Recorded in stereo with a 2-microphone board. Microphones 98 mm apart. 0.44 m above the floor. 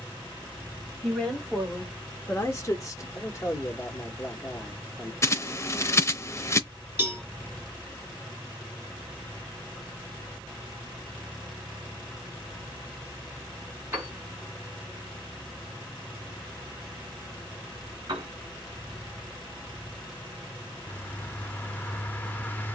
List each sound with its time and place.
1.0 s a woman speaking: 5° right (ahead or behind), 2.5 m; by 3.0 s 35° left (ahead or behind), 1.3 m
3.1 s a man speaking: 35° left (ahead or behind), 1.4 m
5.2 s a bird: 30° left (ahead or behind), 0.5 m
7.0 s a cowbell: 25° right (ahead or behind), 3.5 m
13.9 s a piano: 30° right (ahead or behind), 3 m
18.1 s a piano: 55° right (ahead or behind), 3 m
20.9 s a bird: 20° left (ahead or behind), 0.6 m